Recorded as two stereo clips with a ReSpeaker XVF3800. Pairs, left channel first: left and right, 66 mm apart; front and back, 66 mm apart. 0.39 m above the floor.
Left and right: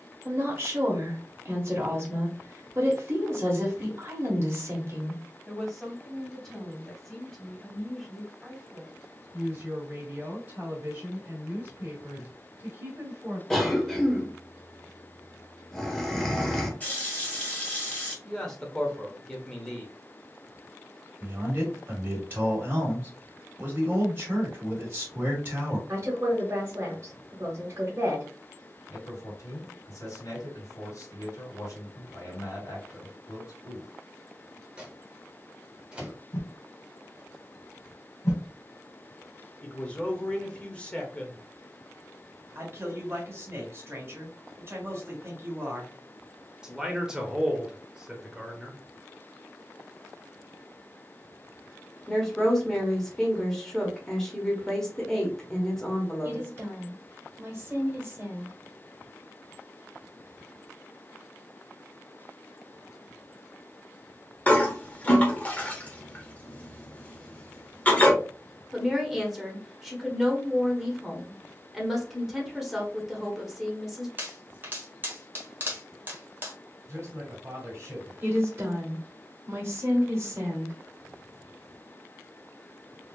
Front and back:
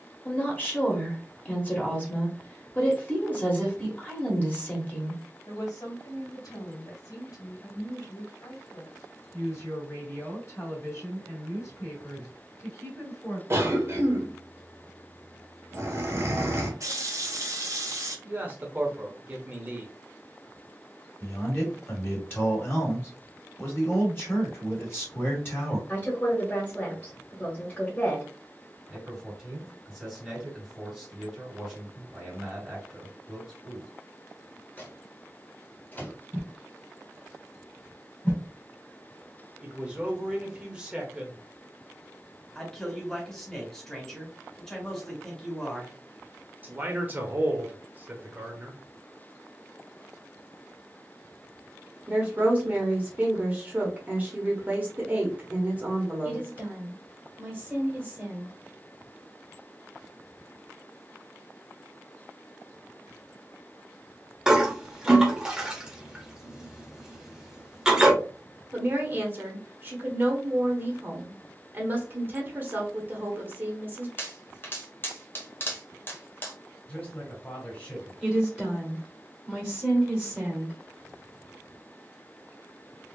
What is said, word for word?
"I'm not sure," answered Ozma, "but it feels as if the island is sinking." There was something in the tone that seemed to me unusually frightful. "Use your radio, television, and newspapers to keep informed." You asked the corporal to give me leave. Beyond it, amid tall elms, was the old church with its square tower. I took one of the brass lamps and told him to go to bed. April fourteenth, assassinated in Ford's Theater, Washington, by a mad actor, Wilkes Booth. It was over in a few seconds. I'd kill you like a snake, stranger, which I mostly think you are. It's lighter to hold, said the gardener. Nurse Rosemary's fingers shook as she replaced the eighth in its envelope. It is done. My sin is sin. But Mary answered she could no more leave home, and must content herself with the hope of seeing Missus Just like a father should. It is done. My sin is sin.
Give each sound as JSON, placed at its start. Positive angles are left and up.
{"t": 0.2, "sound": "a woman speaking", "azimuth_deg": -60, "distance_m": 1.2}
{"t": 5.5, "sound": "a woman speaking", "azimuth_deg": 0, "distance_m": 2.5}
{"t": 9.3, "sound": "a woman speaking", "azimuth_deg": -35, "distance_m": 2.0}
{"t": 13.5, "sound": "a cough", "azimuth_deg": 175, "distance_m": 1.3}
{"t": 16.8, "sound": "a running tap", "azimuth_deg": 150, "distance_m": 1.3}
{"t": 18.2, "sound": "a man speaking", "azimuth_deg": 160, "distance_m": 0.8}
{"t": 21.2, "sound": "a man speaking", "azimuth_deg": -45, "distance_m": 1.9}
{"t": 25.9, "sound": "a woman speaking", "azimuth_deg": -60, "distance_m": 1.4}
{"t": 28.9, "sound": "a man speaking", "azimuth_deg": 100, "distance_m": 2.5}
{"t": 34.8, "sound": "a microwave", "azimuth_deg": -30, "distance_m": 1.1}
{"t": 36.3, "sound": "a whoosh", "azimuth_deg": 55, "distance_m": 1.5}
{"t": 39.6, "sound": "a man speaking", "azimuth_deg": 125, "distance_m": 0.8}
{"t": 42.5, "sound": "a man speaking", "azimuth_deg": -75, "distance_m": 1.7}
{"t": 46.6, "sound": "a man speaking", "azimuth_deg": -155, "distance_m": 1.0}
{"t": 52.1, "sound": "a woman speaking", "azimuth_deg": 165, "distance_m": 1.2}
{"t": 56.2, "sound": "a woman speaking", "azimuth_deg": -130, "distance_m": 1.1}
{"t": 64.5, "sound": "a toilet flushing", "azimuth_deg": 110, "distance_m": 0.7}
{"t": 68.7, "sound": "a woman speaking", "azimuth_deg": -170, "distance_m": 1.2}
{"t": 74.2, "sound": "a pop", "azimuth_deg": -45, "distance_m": 1.1}
{"t": 76.9, "sound": "a man speaking", "azimuth_deg": -60, "distance_m": 2.0}
{"t": 78.2, "sound": "a woman speaking", "azimuth_deg": -90, "distance_m": 1.2}